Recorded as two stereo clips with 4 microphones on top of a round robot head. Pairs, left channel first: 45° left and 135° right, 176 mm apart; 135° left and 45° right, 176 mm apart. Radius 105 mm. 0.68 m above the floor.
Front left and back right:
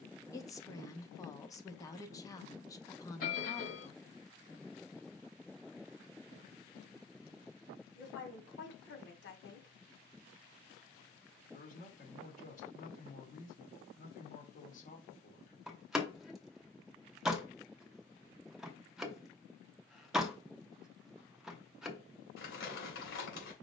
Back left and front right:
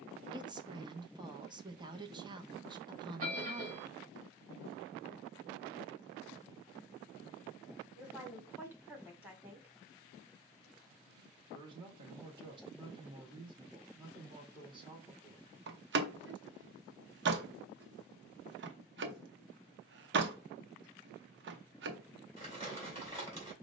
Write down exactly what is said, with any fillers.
Its brand falls without a challenge upon Okada. You're finding quite perfect, I think. There is nothing more just, nothing more reasonable, nothing more philosophical.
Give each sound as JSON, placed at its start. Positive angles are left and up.
{"t": 0.3, "sound": "a woman speaking", "azimuth_deg": -5, "distance_m": 0.7}
{"t": 3.2, "sound": "a bell", "azimuth_deg": 0, "distance_m": 1.2}
{"t": 8.0, "sound": "a woman speaking", "azimuth_deg": 35, "distance_m": 1.7}
{"t": 11.5, "sound": "a man speaking", "azimuth_deg": 15, "distance_m": 1.7}
{"t": 15.7, "sound": "a door slam", "azimuth_deg": -45, "distance_m": 0.8}
{"t": 22.4, "sound": "crumpling", "azimuth_deg": 15, "distance_m": 2.5}